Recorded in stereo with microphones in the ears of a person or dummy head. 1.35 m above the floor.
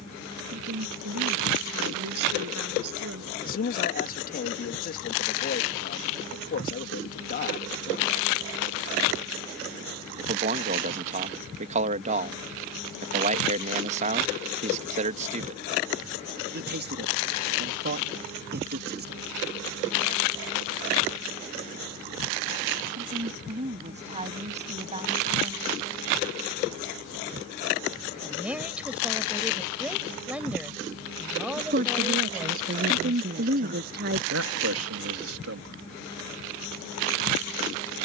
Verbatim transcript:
Freaking leaves. My dentistry found this terrible. As soon as I ascertained the existence of a void cloud, of course I was ready to die with the thought. If a born girl doesn't talk, we call her a doll. If a light-haired man is silent, he is considered stupid. We tasted it, and I thought it existed. Something blue was tied loosely about his throat. The marriage was celebrated with great splendor, and all of the course, the directions for using smooth talk. Was tied. That question raises stubborn.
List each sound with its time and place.
0.5 s a woman speaking: 85° right
3.4 s a man speaking: 50° left (ahead or behind)
10.2 s a man speaking: 40° right (ahead or behind)
16.5 s a man speaking: 55° right (ahead or behind)
22.9 s a woman speaking: 35° right (ahead or behind)
28.2 s a woman speaking: 5° right (ahead or behind)
31.6 s a woman speaking: 50° right (ahead or behind)
32.9 s a woman speaking: 55° right (ahead or behind)
34.3 s a man speaking: 85° right